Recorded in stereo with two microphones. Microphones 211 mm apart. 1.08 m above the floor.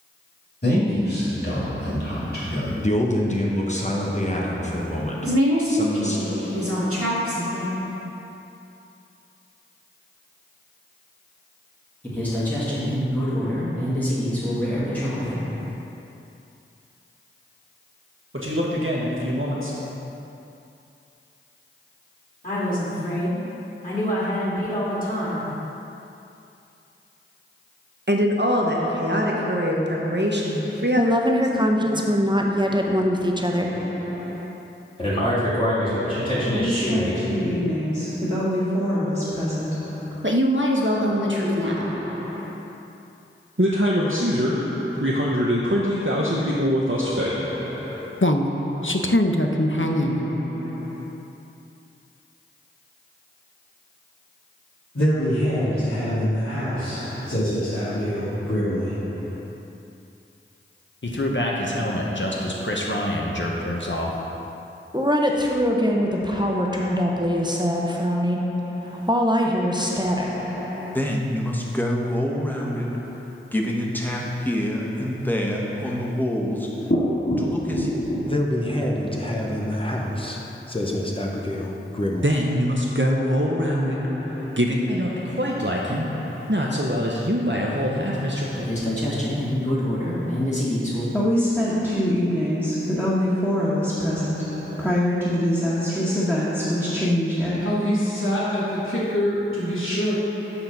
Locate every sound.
0.6 s a man speaking: 50° left (ahead or behind), 2.5 m
2.8 s a man speaking: 30° left (ahead or behind), 0.9 m
5.2 s a woman speaking: 80° right, 1.6 m
12.0 s a man speaking: 5° left (ahead or behind), 1.9 m
18.3 s a man speaking: 65° right (ahead or behind), 1.2 m
22.4 s a woman speaking: 40° left (ahead or behind), 2.0 m
28.1 s a woman speaking: 55° right (ahead or behind), 0.9 m
31.0 s a woman speaking: 20° right (ahead or behind), 0.5 m
35.0 s a man speaking: 25° left (ahead or behind), 1.9 m
36.5 s a woman speaking: 15° right (ahead or behind), 2 m
40.2 s a woman speaking: 60° right (ahead or behind), 1.0 m
43.6 s a man speaking: 65° right (ahead or behind), 0.6 m
48.2 s a woman speaking: 65° left (ahead or behind), 0.6 m
55.0 s a man speaking: 75° left (ahead or behind), 2.5 m
61.0 s a man speaking: 60° left (ahead or behind), 0.9 m
64.9 s a woman speaking: 20° right (ahead or behind), 0.7 m
71.0 s a man speaking: 10° left (ahead or behind), 0.8 m
76.9 s tapping: 50° left (ahead or behind), 1.6 m
78.3 s a man speaking: 25° left (ahead or behind), 0.7 m
82.2 s a man speaking: 60° right (ahead or behind), 0.6 m
84.9 s a man speaking: 55° right (ahead or behind), 0.5 m
88.5 s a man speaking: 35° left (ahead or behind), 1.3 m
91.1 s a woman speaking: 5° left (ahead or behind), 1.1 m
97.6 s a woman speaking: 65° left (ahead or behind), 1.4 m